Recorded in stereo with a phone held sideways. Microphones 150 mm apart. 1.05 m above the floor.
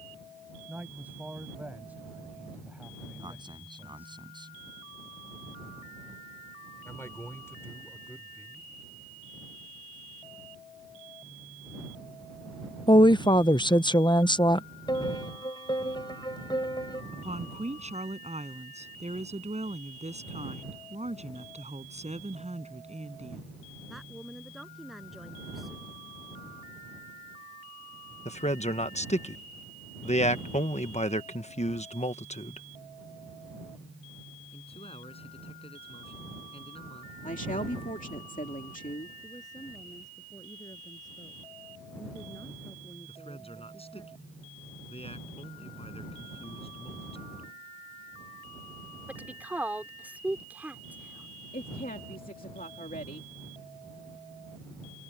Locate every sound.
0.7 s a man speaking: 10° right (ahead or behind)
3.2 s a man speaking: 30° right (ahead or behind)
6.8 s a man speaking: 15° left (ahead or behind)
12.9 s a woman speaking: 30° left (ahead or behind)
14.9 s a piano: 30° left (ahead or behind)
17.1 s a woman speaking: 50° right (ahead or behind)
23.9 s a woman speaking: centre (ahead or behind)
28.2 s a man speaking: 50° left (ahead or behind)
34.5 s a man speaking: 40° left (ahead or behind)
37.2 s a woman speaking: 60° left (ahead or behind)
39.2 s a woman speaking: 25° left (ahead or behind)
43.1 s a man speaking: 40° left (ahead or behind)
49.1 s a woman speaking: 10° right (ahead or behind)
51.5 s a woman speaking: 70° left (ahead or behind)